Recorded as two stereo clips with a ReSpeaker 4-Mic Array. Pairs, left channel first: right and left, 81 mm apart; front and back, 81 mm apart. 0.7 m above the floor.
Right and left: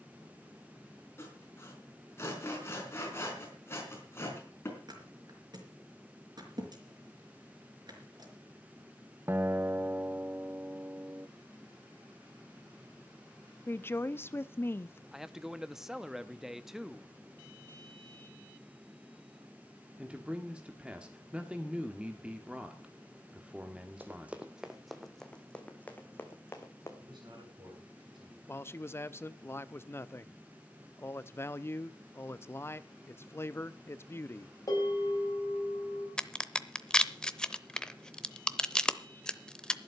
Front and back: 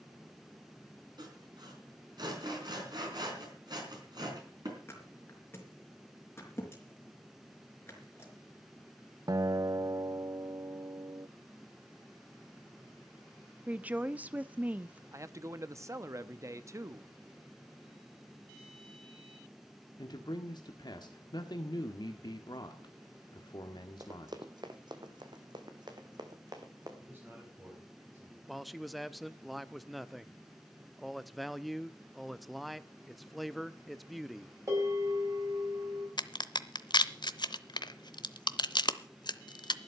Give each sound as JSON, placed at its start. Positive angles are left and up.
{"t": 1.2, "sound": "sawing", "azimuth_deg": -145, "distance_m": 4.0}
{"t": 4.9, "sound": "a thud", "azimuth_deg": 60, "distance_m": 4.0}
{"t": 9.3, "sound": "a guitar", "azimuth_deg": 150, "distance_m": 0.5}
{"t": 13.7, "sound": "a woman speaking", "azimuth_deg": -125, "distance_m": 0.6}
{"t": 15.1, "sound": "a man speaking", "azimuth_deg": 170, "distance_m": 0.7}
{"t": 20.0, "sound": "a man speaking", "azimuth_deg": 15, "distance_m": 1.5}
{"t": 24.0, "sound": "running footsteps", "azimuth_deg": 155, "distance_m": 1.4}
{"t": 27.0, "sound": "a man speaking", "azimuth_deg": 115, "distance_m": 8.0}
{"t": 28.5, "sound": "a man speaking", "azimuth_deg": -90, "distance_m": 0.5}
{"t": 34.7, "sound": "a bell", "azimuth_deg": -130, "distance_m": 5.5}
{"t": 36.2, "sound": "a crack", "azimuth_deg": -10, "distance_m": 0.7}